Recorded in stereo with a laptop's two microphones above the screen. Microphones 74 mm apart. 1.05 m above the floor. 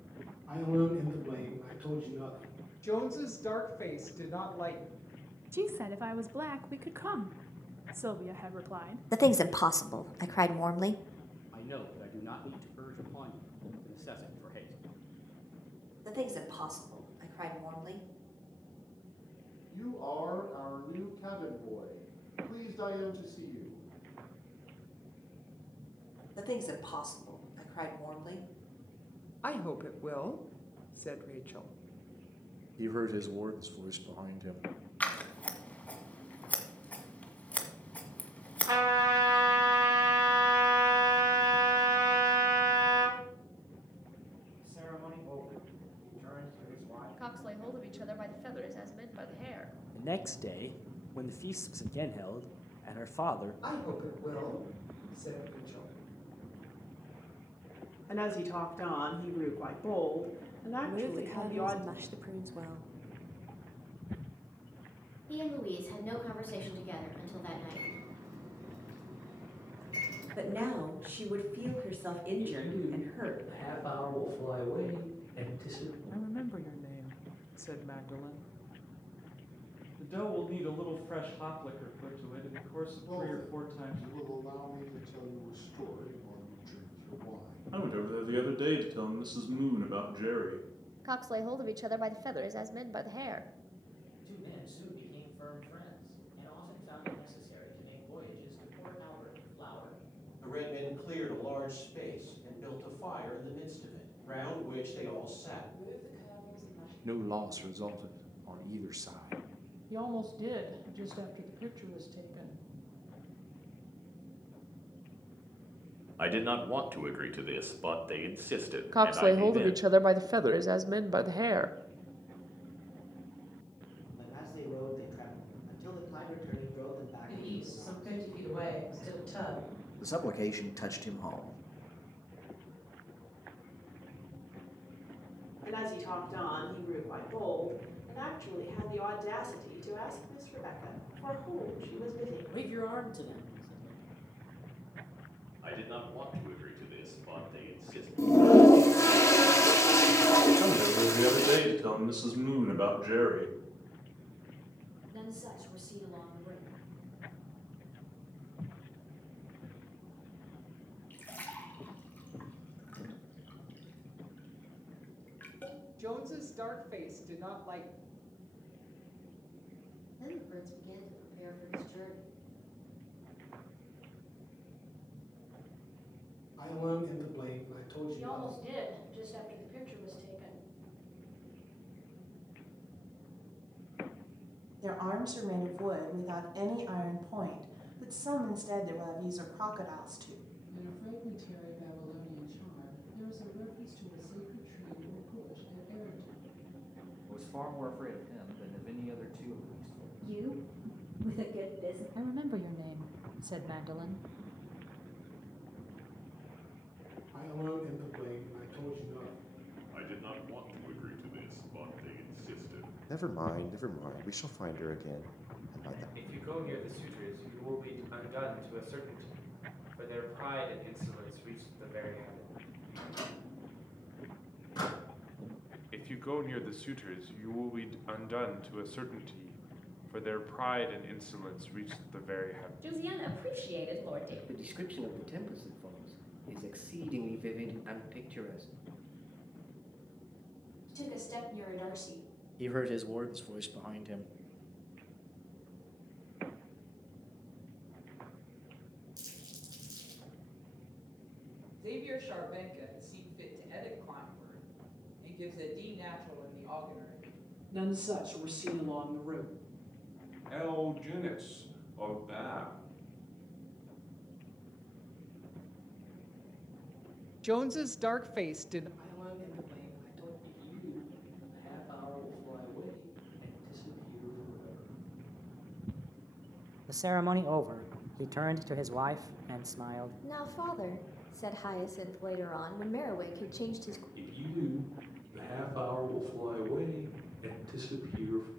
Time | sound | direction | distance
0.5 | a man speaking | 20° right (ahead or behind) | 2 m
2.8 | a woman speaking | 40° left (ahead or behind) | 1.8 m
5.5 | a woman speaking | 35° right (ahead or behind) | 0.6 m
9.1 | a woman speaking | 50° left (ahead or behind) | 0.5 m
11.5 | a man speaking | 45° left (ahead or behind) | 1.2 m
16.1 | a woman speaking | 55° right (ahead or behind) | 3 m
19.7 | a man speaking | 60° left (ahead or behind) | 6.5 m
26.4 | a woman speaking | 75° left (ahead or behind) | 2.5 m
29.4 | a woman speaking | 20° left (ahead or behind) | 1.1 m
32.8 | a man speaking | 50° right (ahead or behind) | 0.8 m
35.0 | scissors | 20° left (ahead or behind) | 1.8 m
38.7 | a trumpet | 60° right (ahead or behind) | 4 m
44.6 | a man speaking | 20° right (ahead or behind) | 2.5 m
47.2 | a woman speaking | 5° right (ahead or behind) | 2.0 m
50.0 | a man speaking | 40° left (ahead or behind) | 0.7 m
53.6 | a woman speaking | 80° left | 6 m
58.1 | a woman speaking | 35° left (ahead or behind) | 1.9 m
60.9 | a woman speaking | 35° right (ahead or behind) | 0.8 m
65.3 | a woman speaking | 25° left (ahead or behind) | 2.5 m
67.7 | a microwave | 55° right (ahead or behind) | 4 m
70.4 | a woman speaking | 25° right (ahead or behind) | 2 m
72.4 | a man speaking | 50° left (ahead or behind) | 7 m
76.1 | a woman speaking | 35° left (ahead or behind) | 1.1 m
80.0 | a man speaking | 25° left (ahead or behind) | 1.1 m
83.0 | a man speaking | 60° left (ahead or behind) | 6.5 m
87.7 | a man speaking | 70° right (ahead or behind) | 1.4 m
91.0 | a woman speaking | 55° right (ahead or behind) | 0.8 m
94.2 | a man speaking | 85° left | 5.5 m
100.4 | a man speaking | 35° left (ahead or behind) | 6.5 m
105.7 | a woman speaking | 55° left (ahead or behind) | 6.5 m
107.0 | a man speaking | 50° right (ahead or behind) | 0.7 m
109.9 | a woman speaking | 60° right (ahead or behind) | 0.9 m
116.2 | a man speaking | 25° right (ahead or behind) | 1.0 m
118.9 | a woman speaking | 60° right (ahead or behind) | 0.6 m
124.2 | a man speaking | 70° left (ahead or behind) | 2.5 m
127.3 | a woman speaking | 20° left (ahead or behind) | 4.5 m
130.0 | a man speaking | 45° left (ahead or behind) | 1.2 m
135.7 | a woman speaking | 45° left (ahead or behind) | 3.5 m
142.5 | a man speaking | 70° left (ahead or behind) | 2 m
145.6 | a man speaking | 50° right (ahead or behind) | 4 m
148.2 | a toilet flushing | 45° left (ahead or behind) | 0.9 m
150.6 | a man speaking | 75° right (ahead or behind) | 5 m
155.1 | a woman speaking | 60° right (ahead or behind) | 4 m
161.1 | a splash | 25° left (ahead or behind) | 1.4 m
166.0 | a woman speaking | 40° right (ahead or behind) | 3 m
170.2 | a woman speaking | 45° left (ahead or behind) | 7 m
176.6 | a man speaking | 70° left (ahead or behind) | 5.5 m
178.2 | a woman speaking | 10° right (ahead or behind) | 3 m
184.8 | a woman speaking | 65° right (ahead or behind) | 2.5 m
190.7 | a woman speaking | 65° left (ahead or behind) | 7.5 m
197.3 | a man speaking | 10° right (ahead or behind) | 0.9 m
200.2 | a woman speaking | 85° right | 1.8 m
202.2 | a woman speaking | 75° right (ahead or behind) | 0.8 m
207.3 | a man speaking | 35° right (ahead or behind) | 3 m
209.9 | a man speaking | 35° right (ahead or behind) | 3 m
213.1 | a man speaking | 50° left (ahead or behind) | 0.6 m
216.2 | a man speaking | 40° right (ahead or behind) | 3 m
222.9 | a microwave | 65° left (ahead or behind) | 7 m
225.9 | a man speaking | 15° left (ahead or behind) | 1.3 m
232.8 | a woman speaking | 30° right (ahead or behind) | 1.5 m
234.5 | a man speaking | 20° right (ahead or behind) | 2 m
240.9 | a woman speaking | 50° left (ahead or behind) | 7 m
242.6 | a man speaking | 5° right (ahead or behind) | 0.7 m
249.2 | crumpling | 60° right (ahead or behind) | 3.5 m
251.8 | a woman speaking | 65° right (ahead or behind) | 4.5 m
257.7 | a woman speaking | 80° right | 5 m
260.5 | a man speaking | 5° right (ahead or behind) | 2.5 m
267.4 | a woman speaking | 5° right (ahead or behind) | 0.6 m
269.0 | a man speaking | 15° right (ahead or behind) | 2 m
270.4 | a man speaking | 70° left (ahead or behind) | 7.5 m
276.9 | a man speaking | 55° right (ahead or behind) | 0.5 m
280.2 | a woman speaking | 45° left (ahead or behind) | 1.2 m
284.1 | a man speaking | 65° right (ahead or behind) | 3 m